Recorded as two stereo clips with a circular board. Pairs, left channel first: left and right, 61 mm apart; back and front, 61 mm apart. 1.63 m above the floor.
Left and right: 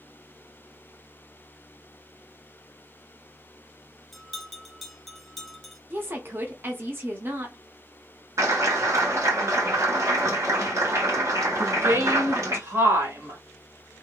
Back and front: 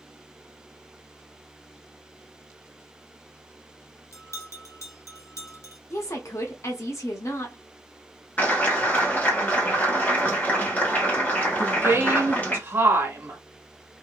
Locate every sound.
4.1 s a bell: 175° left, 0.6 m
5.9 s a woman speaking: 145° right, 0.7 m
8.4 s a clap: 120° right, 1.4 m
11.6 s a woman speaking: 50° right, 1.4 m